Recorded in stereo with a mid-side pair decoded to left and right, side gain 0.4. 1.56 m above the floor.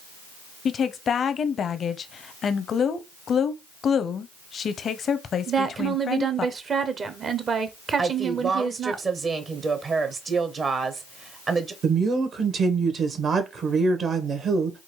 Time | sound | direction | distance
0.7 | a woman speaking | 55° left | 0.6 m
5.5 | a woman speaking | 50° right | 0.7 m
8.0 | a woman speaking | 50° right | 0.9 m
11.8 | a woman speaking | 65° right | 1.1 m